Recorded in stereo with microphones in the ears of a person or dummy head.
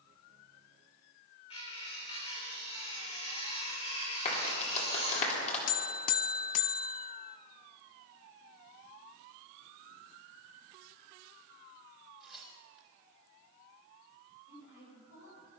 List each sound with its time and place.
1.5 s cutlery clinking: 35° left (ahead or behind), 3 m
4.2 s a clap: 45° left (ahead or behind), 3.5 m
5.7 s a buzzer: 45° left (ahead or behind), 0.5 m
12.2 s tearing paper: centre (ahead or behind), 2.5 m
14.5 s a woman speaking: 65° left (ahead or behind), 7 m